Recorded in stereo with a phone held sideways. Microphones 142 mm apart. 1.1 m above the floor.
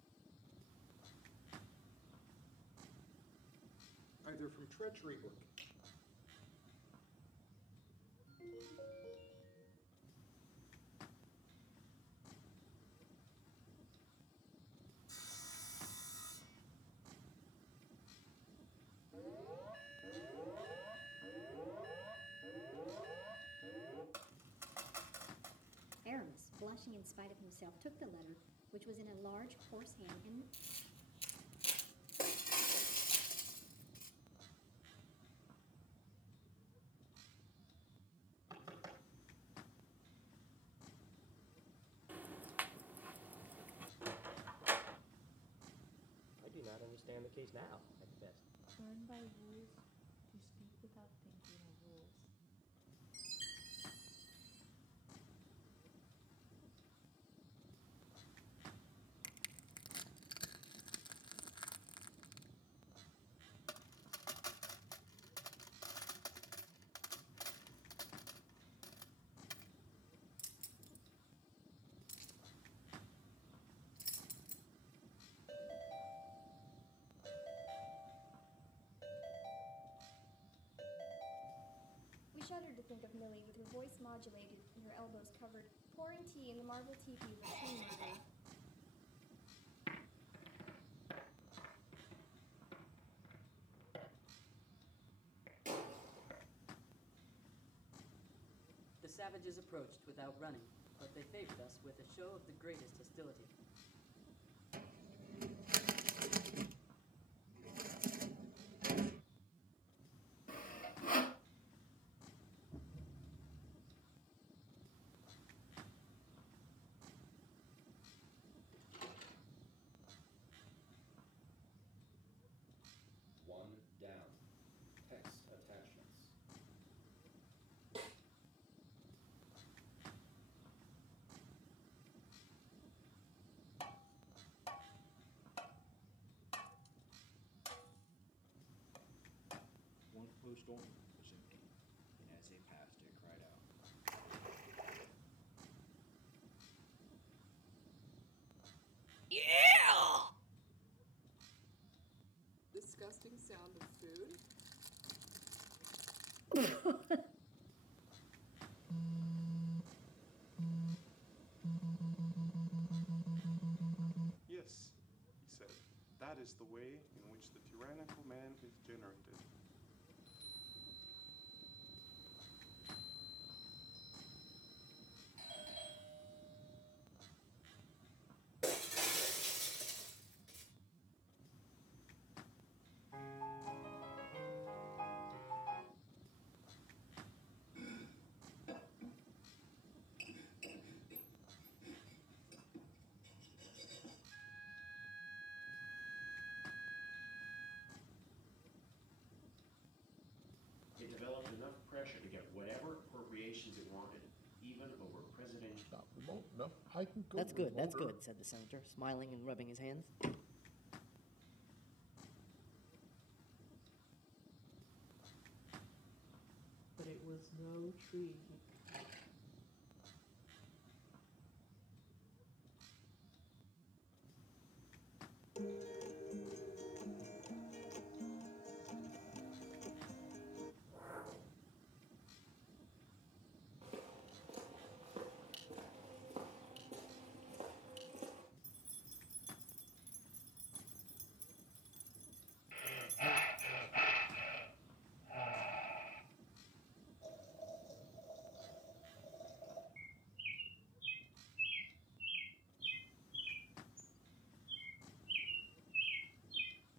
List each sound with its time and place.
4.2 s a man speaking: 50° left (ahead or behind), 1.8 m; by 5.5 s 60° left (ahead or behind), 3.5 m
5.6 s a finger snap: 60° right (ahead or behind), 9 m
8.3 s a ringtone: 65° left (ahead or behind), 4.5 m
15.1 s sawing: 25° left (ahead or behind), 0.8 m
19.1 s an alarm: 5° left (ahead or behind), 6 m
24.1 s a dropped coin: 15° right (ahead or behind), 2.5 m
26.1 s a woman speaking: 80° right, 1.8 m
30.5 s a camera shutter: 40° left (ahead or behind), 3.5 m
32.2 s breaking glass: 80° left, 1.4 m
38.5 s knocking: 25° right (ahead or behind), 5 m
42.1 s ticking: 10° right (ahead or behind), 0.7 m
44.0 s a sliding door: 15° right (ahead or behind), 0.6 m
46.4 s a man speaking: 45° right (ahead or behind), 1.0 m
48.8 s a woman speaking: centre (ahead or behind), 1.4 m
53.1 s a chime: 65° right (ahead or behind), 4 m
59.2 s crushing: 35° left (ahead or behind), 0.7 m
63.7 s a dropped coin: 25° left (ahead or behind), 0.8 m
70.4 s keys jangling: 70° left (ahead or behind), 2 m
75.5 s a ringtone: 25° left (ahead or behind), 4.5 m
82.3 s a woman speaking: 40° left (ahead or behind), 1.7 m
87.4 s a cough: 50° right (ahead or behind), 1.3 m
89.9 s typing on a keyboard: 40° left (ahead or behind), 3.5 m
95.7 s breaking glass: 60° right (ahead or behind), 9.5 m
99.0 s a man speaking: 20° left (ahead or behind), 2.5 m
104.7 s a cupboard door: 80° right, 0.5 m
110.5 s sawing: 75° left (ahead or behind), 1.3 m
112.7 s a thud: 20° left (ahead or behind), 1.3 m
118.7 s a microwave: 70° left (ahead or behind), 6 m
123.3 s a man speaking: 60° right (ahead or behind), 3.5 m
128.0 s a snare drum: 40° right (ahead or behind), 7.5 m
133.8 s tapping: 45° left (ahead or behind), 1.5 m
140.1 s a man speaking: 65° left (ahead or behind), 1.8 m
144.1 s a splash: 75° right (ahead or behind), 2.5 m
149.3 s a shout: 50° right (ahead or behind), 0.6 m
152.7 s crumpling: 25° right (ahead or behind), 0.7 m
156.5 s a giggle: 65° right (ahead or behind), 0.9 m
158.7 s a phone buzzing: 5° left (ahead or behind), 0.9 m
164.5 s a man speaking: 5° left (ahead or behind), 2 m
170.2 s a chime: 10° right (ahead or behind), 8 m
175.4 s a doorbell: 65° right (ahead or behind), 9.5 m
178.6 s breaking glass: centre (ahead or behind), 7.5 m
183.1 s a piano: 35° left (ahead or behind), 9.5 m
187.8 s chopping: 65° left (ahead or behind), 8 m
194.3 s a flute: 5° left (ahead or behind), 3.5 m
201.0 s a man speaking: 65° left (ahead or behind), 6.5 m
205.9 s a man speaking: 50° right (ahead or behind), 1.1 m
207.3 s a man speaking: 60° left (ahead or behind), 0.6 m
210.2 s a door slam: 65° left (ahead or behind), 0.7 m
217.0 s a woman speaking: 55° left (ahead or behind), 1.2 m
218.7 s a microwave: 80° right, 6.5 m
225.6 s a guitar: 55° left (ahead or behind), 0.7 m
230.8 s a whoosh: 15° right (ahead or behind), 4.5 m
233.8 s footsteps: 45° right (ahead or behind), 7.5 m; by 238.4 s 55° right (ahead or behind), 4.5 m
238.6 s keys jangling: 65° right (ahead or behind), 2.5 m
242.7 s breathing: 70° left (ahead or behind), 1.8 m
247.2 s boiling: 55° left (ahead or behind), 7 m
250.0 s a bird: 75° right (ahead or behind), 2 m